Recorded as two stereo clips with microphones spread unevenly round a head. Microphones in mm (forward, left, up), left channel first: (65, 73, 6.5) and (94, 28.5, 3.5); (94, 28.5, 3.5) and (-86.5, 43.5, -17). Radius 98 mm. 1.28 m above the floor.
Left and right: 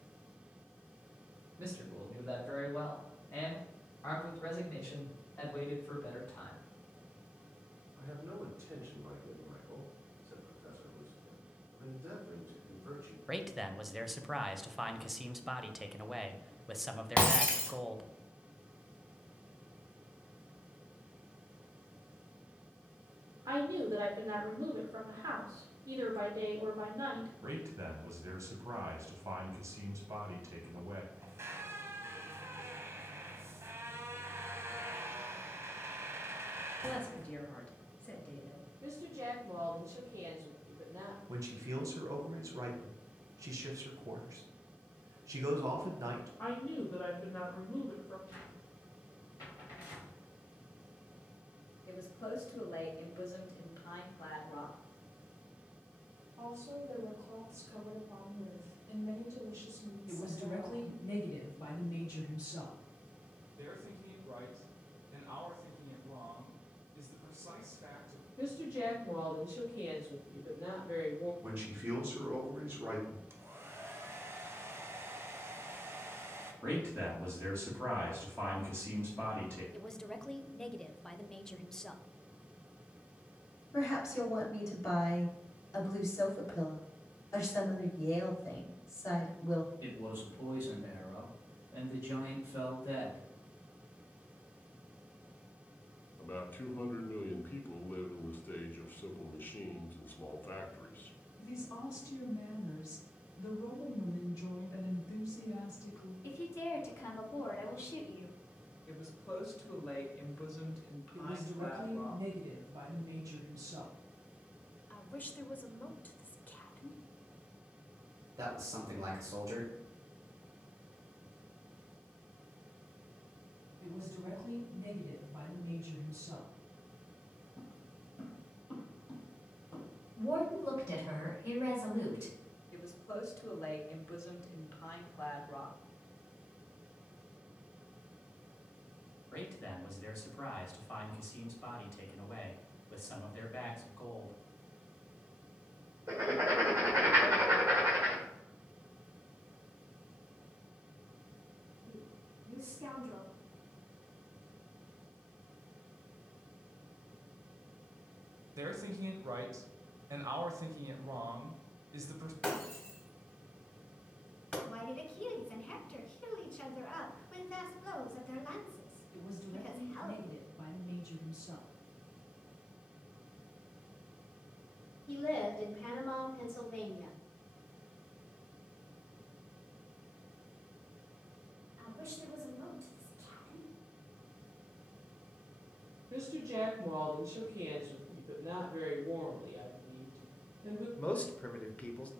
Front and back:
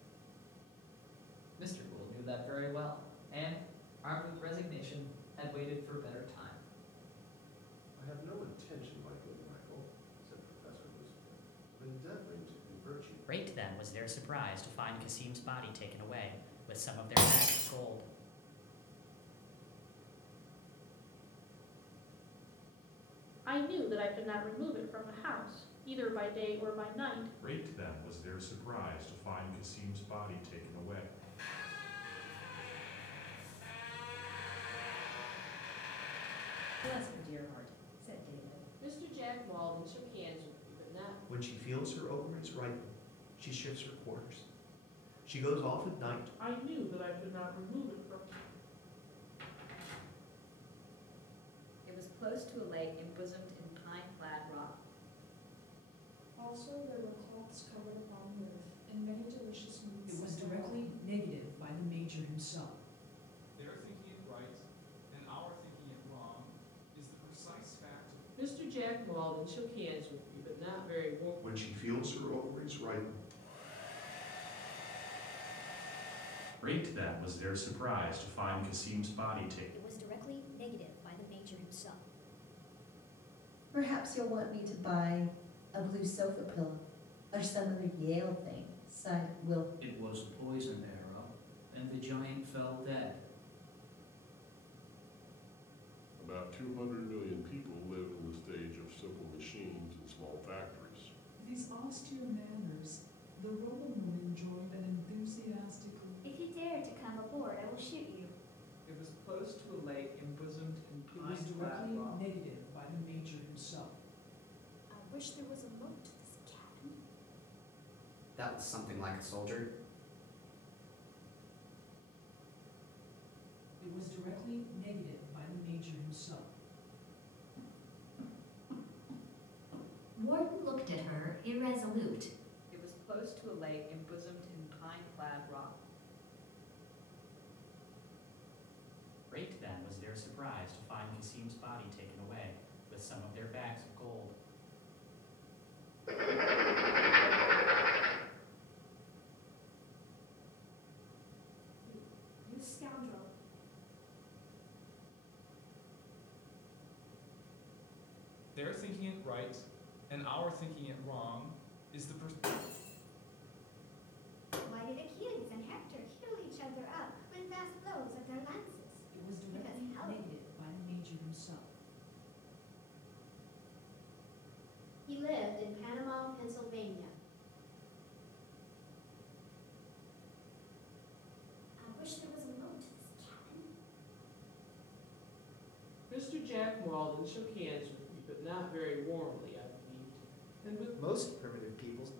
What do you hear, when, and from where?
1.6 s a man speaking: 120° right, 1.1 m; by 6.6 s 85° left, 3 m
8.0 s a man speaking: 135° right, 1.4 m
13.3 s a man speaking: 30° left, 0.6 m
17.2 s breaking glass: 130° left, 0.6 m
23.4 s a woman speaking: 100° right, 0.5 m
27.4 s a man speaking: 55° right, 0.6 m
31.1 s a squeak: 25° right, 0.5 m
36.8 s a woman speaking: 65° left, 1.8 m
38.8 s a woman speaking: 115° right, 0.7 m
41.3 s a man speaking: 65° right, 0.7 m
46.4 s a woman speaking: 80° left, 1.4 m
48.3 s a cupboard door: 155° left, 1.2 m
51.9 s a woman speaking: 155° left, 0.7 m
56.4 s a woman speaking: 130° right, 0.9 m
60.1 s a woman speaking: 140° left, 1.3 m
63.6 s a man speaking: 115° right, 1.4 m
68.4 s a woman speaking: 160° left, 0.8 m
71.4 s a man speaking: 130° right, 0.9 m
73.3 s a hair dryer: 45° right, 0.7 m
76.6 s a man speaking: 160° right, 1.0 m
79.7 s a woman speaking: 40° left, 0.5 m
83.7 s a woman speaking: 110° left, 1.6 m
89.8 s a man speaking: 175° left, 1.1 m
96.2 s a man speaking: 85° left, 0.7 m
101.4 s a woman speaking: 130° left, 1.2 m
106.2 s a woman speaking: 95° left, 0.7 m
108.9 s a woman speaking: 80° left, 1.3 m
111.1 s a woman speaking: 70° right, 0.7 m
114.9 s a woman speaking: 65° left, 0.7 m
118.4 s a man speaking: 100° right, 0.8 m
123.8 s a woman speaking: 140° right, 2.0 m
127.6 s footsteps: 70° left, 1.5 m; by 129.9 s 115° left, 2.5 m
130.2 s a woman speaking: 175° left, 1.2 m
132.7 s a woman speaking: 90° left, 1.1 m
139.3 s a man speaking: 80° left, 1.6 m
146.1 s writing: 115° right, 1.4 m
151.9 s a woman speaking: 100° right, 1.8 m
158.6 s a man speaking: 60° right, 0.5 m
162.4 s breaking glass: 65° left, 1.2 m
164.7 s a woman speaking: 65° left, 1.5 m
169.1 s a woman speaking: 120° left, 1.5 m
175.1 s a woman speaking: 85° left, 1.9 m
181.8 s a woman speaking: 115° right, 1.3 m
186.1 s a woman speaking: 105° right, 1.1 m
191.0 s a man speaking: 60° left, 0.7 m